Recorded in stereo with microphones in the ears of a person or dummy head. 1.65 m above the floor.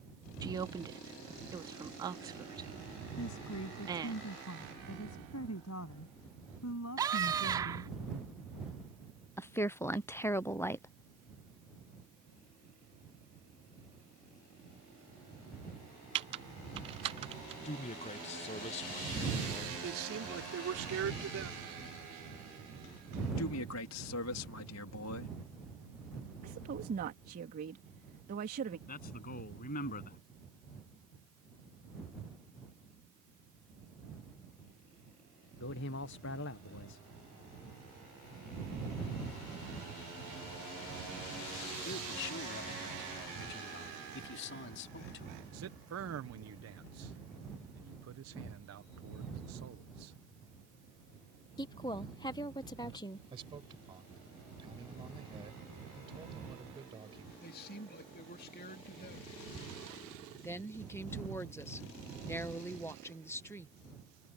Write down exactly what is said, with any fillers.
She opened it. It was from Oxford. This grief is tender heart for his pretty daughter, who loves him dearly. A fearful and terrible light. Do me a great service. They seemed like they were scared to death. Do me a great service, my dear boy. I suppose not, she agreed. Though I should have... That's the goal. Remember that. Go to him all sprouted out, boys. You'll be sure if you saw and spoke to him. Sit firm when you dance. And he put his hand out towards the souls. Keep cool. Have your wits about you. I spoke to Pond, patted him on the head, and told him what a good dog he was. They seemed like they were scared to death. Then he came towards us, narrowly watching the street.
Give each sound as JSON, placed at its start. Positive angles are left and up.
{"t": 0.4, "sound": "a woman speaking", "side_deg": -15}
{"t": 3.2, "sound": "a woman speaking", "side_deg": 75}
{"t": 7.0, "sound": "a scream", "side_deg": -20}
{"t": 9.4, "sound": "a woman speaking", "side_deg": 15}
{"t": 16.1, "sound": "typing on a keyboard", "side_deg": -30}
{"t": 17.6, "sound": "a man speaking", "side_deg": 30}
{"t": 19.8, "sound": "a man speaking", "side_deg": -90}
{"t": 23.4, "sound": "a man speaking", "side_deg": 75}
{"t": 26.4, "sound": "a woman speaking", "side_deg": -45}
{"t": 28.9, "sound": "a man speaking", "side_deg": 45}
{"t": 35.6, "sound": "a man speaking", "side_deg": 60}
{"t": 41.8, "sound": "a man speaking", "side_deg": 60}
{"t": 45.5, "sound": "a man speaking", "side_deg": -75}
{"t": 51.6, "sound": "a woman speaking", "side_deg": 20}
{"t": 53.3, "sound": "a man speaking", "side_deg": -30}
{"t": 57.4, "sound": "a man speaking", "side_deg": 55}
{"t": 60.4, "sound": "a woman speaking", "side_deg": 5}